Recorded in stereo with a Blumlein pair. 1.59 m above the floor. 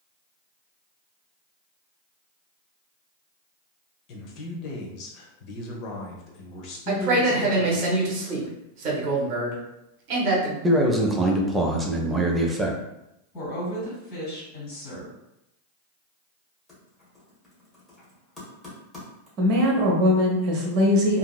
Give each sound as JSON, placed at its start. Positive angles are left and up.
{"t": 4.1, "sound": "a man speaking", "azimuth_deg": 40, "distance_m": 0.8}
{"t": 6.9, "sound": "a man speaking", "azimuth_deg": -40, "distance_m": 1.1}
{"t": 10.6, "sound": "a man speaking", "azimuth_deg": -10, "distance_m": 0.6}
{"t": 13.3, "sound": "a woman speaking", "azimuth_deg": 35, "distance_m": 1.9}
{"t": 16.7, "sound": "typing on a keyboard", "azimuth_deg": 10, "distance_m": 1.3}
{"t": 19.4, "sound": "a woman speaking", "azimuth_deg": -40, "distance_m": 0.9}